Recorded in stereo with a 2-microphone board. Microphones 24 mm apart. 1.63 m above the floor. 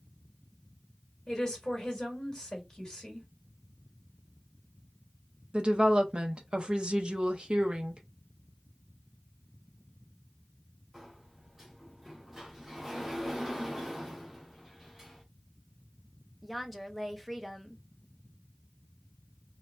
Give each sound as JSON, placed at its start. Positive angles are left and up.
{"t": 1.3, "sound": "a woman speaking", "side_deg": 25, "distance_m": 2.0}
{"t": 5.5, "sound": "a woman speaking", "side_deg": -40, "distance_m": 0.7}
{"t": 10.9, "sound": "a sliding door", "side_deg": -10, "distance_m": 1.2}
{"t": 16.4, "sound": "a woman speaking", "side_deg": 0, "distance_m": 0.7}